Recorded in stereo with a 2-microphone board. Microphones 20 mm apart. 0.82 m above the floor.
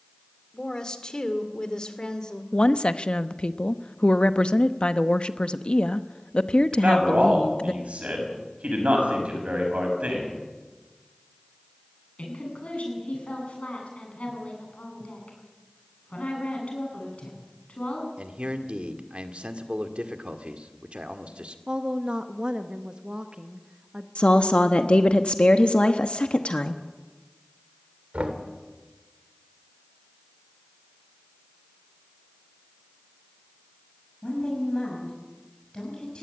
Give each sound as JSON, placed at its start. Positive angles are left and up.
{"t": 0.5, "sound": "a woman speaking", "side_deg": 35, "distance_m": 2.5}
{"t": 2.5, "sound": "a woman speaking", "side_deg": 50, "distance_m": 0.9}
{"t": 6.7, "sound": "a man speaking", "side_deg": -80, "distance_m": 7.0}
{"t": 12.2, "sound": "a woman speaking", "side_deg": 85, "distance_m": 8.0}
{"t": 18.2, "sound": "a man speaking", "side_deg": -70, "distance_m": 1.8}
{"t": 21.7, "sound": "a woman speaking", "side_deg": -45, "distance_m": 1.1}
{"t": 24.1, "sound": "a woman speaking", "side_deg": 65, "distance_m": 1.0}
{"t": 28.1, "sound": "knocking", "side_deg": -75, "distance_m": 2.5}
{"t": 34.2, "sound": "a woman speaking", "side_deg": 50, "distance_m": 6.5}